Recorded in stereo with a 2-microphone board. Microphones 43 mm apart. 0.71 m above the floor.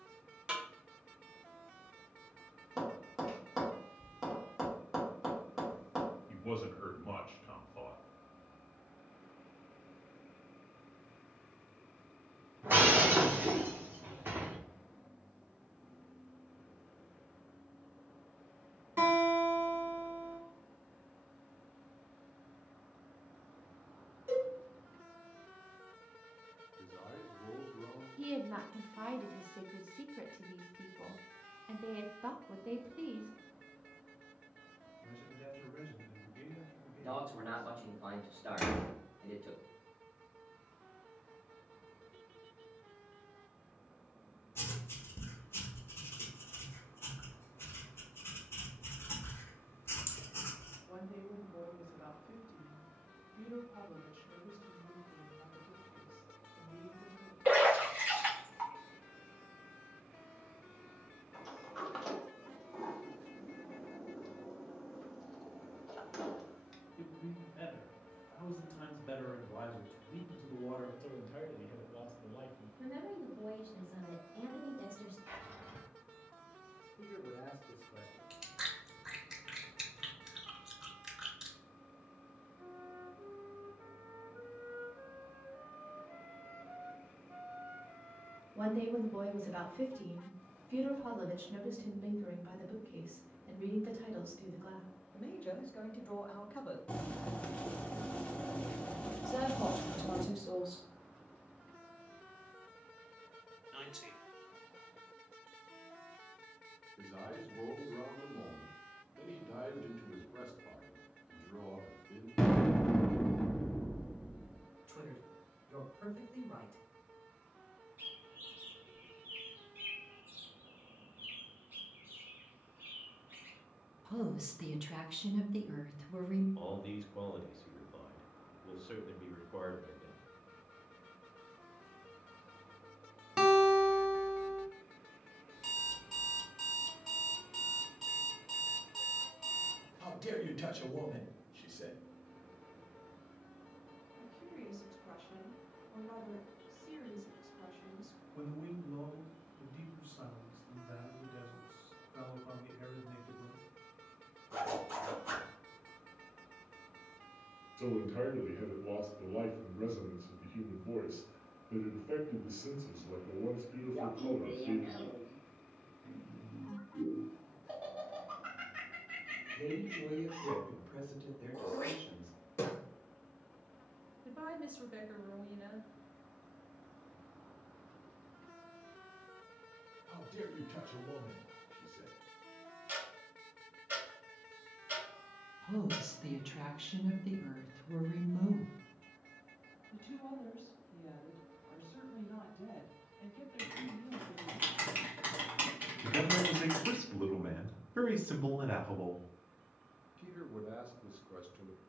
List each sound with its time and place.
0.5 s a snare drum: 25° right (ahead or behind), 1.2 m
2.8 s tapping: 10° right (ahead or behind), 1.6 m
6.3 s a man speaking: 20° left (ahead or behind), 1.1 m
12.6 s breaking glass: 55° right (ahead or behind), 1.0 m
19.0 s a guitar: 65° right (ahead or behind), 1.6 m
24.3 s a cowbell: 70° right (ahead or behind), 1.5 m
26.8 s a man speaking: 30° left (ahead or behind), 0.6 m
28.2 s a woman speaking: 35° right (ahead or behind), 0.5 m
35.0 s a man speaking: 40° right (ahead or behind), 1.7 m
37.0 s a man speaking: 40° right (ahead or behind), 1.1 m
38.6 s a door slam: centre (ahead or behind), 1.7 m
44.5 s writing: 75° left (ahead or behind), 0.8 m
50.9 s a woman speaking: 45° right (ahead or behind), 1.3 m
57.5 s a splash: 40° right (ahead or behind), 1.3 m
61.3 s a sliding door: centre (ahead or behind), 1.0 m
67.0 s a man speaking: 30° left (ahead or behind), 1.1 m
71.0 s a man speaking: 25° left (ahead or behind), 0.8 m
72.8 s a woman speaking: 40° right (ahead or behind), 1.3 m
75.3 s a drawer: 65° right (ahead or behind), 2.0 m
77.0 s a man speaking: 40° left (ahead or behind), 0.6 m
78.3 s chewing: 15° right (ahead or behind), 0.9 m
82.6 s a flute: 70° right (ahead or behind), 0.9 m
88.5 s a woman speaking: 60° right (ahead or behind), 1.6 m
95.1 s a man speaking: 30° left (ahead or behind), 0.7 m
96.9 s boiling: 25° left (ahead or behind), 0.8 m
99.2 s a woman speaking: 5° right (ahead or behind), 1.1 m
103.7 s a man speaking: 15° right (ahead or behind), 0.7 m
107.0 s a man speaking: 25° right (ahead or behind), 1.1 m
112.4 s an explosion: 10° left (ahead or behind), 0.9 m
114.9 s a man speaking: 70° right (ahead or behind), 1.8 m
118.0 s a bird: 55° right (ahead or behind), 1.0 m
124.0 s a woman speaking: 15° right (ahead or behind), 0.6 m
126.5 s a man speaking: 10° left (ahead or behind), 0.8 m
133.4 s a guitar: 20° right (ahead or behind), 0.6 m
135.5 s an alarm clock: 5° left (ahead or behind), 1.2 m
140.0 s a man speaking: 5° right (ahead or behind), 1.3 m
144.2 s a woman speaking: centre (ahead or behind), 1.1 m
148.3 s a man speaking: 50° right (ahead or behind), 1.4 m
154.5 s a zipper: 75° right (ahead or behind), 2.0 m
157.8 s a man speaking: 55° right (ahead or behind), 1.8 m
163.9 s laughter: 30° right (ahead or behind), 1.2 m
169.5 s a woman speaking: 30° right (ahead or behind), 1.6 m
171.5 s throat clearing: 80° left, 0.8 m
174.2 s a woman speaking: 35° right (ahead or behind), 0.7 m
180.1 s a man speaking: 45° right (ahead or behind), 1.8 m
182.9 s ticking: 50° right (ahead or behind), 1.1 m
185.6 s a woman speaking: 10° right (ahead or behind), 0.6 m
189.9 s a woman speaking: 55° left (ahead or behind), 1.5 m
193.6 s writing: 45° right (ahead or behind), 1.2 m
196.0 s a man speaking: 40° right (ahead or behind), 0.8 m
200.2 s a man speaking: 35° right (ahead or behind), 0.6 m